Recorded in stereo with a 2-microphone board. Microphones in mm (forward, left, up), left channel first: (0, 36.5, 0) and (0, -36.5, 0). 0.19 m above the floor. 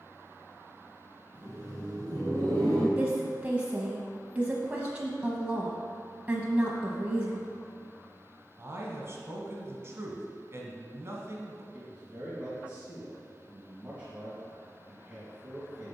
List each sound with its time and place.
1.3 s laughter: 35° right (ahead or behind), 2 m; by 2.9 s 45° right (ahead or behind), 3 m
3.0 s a woman speaking: 20° right (ahead or behind), 1.0 m
8.6 s a man speaking: 35° right (ahead or behind), 1.5 m
11.7 s a man speaking: 15° right (ahead or behind), 1.9 m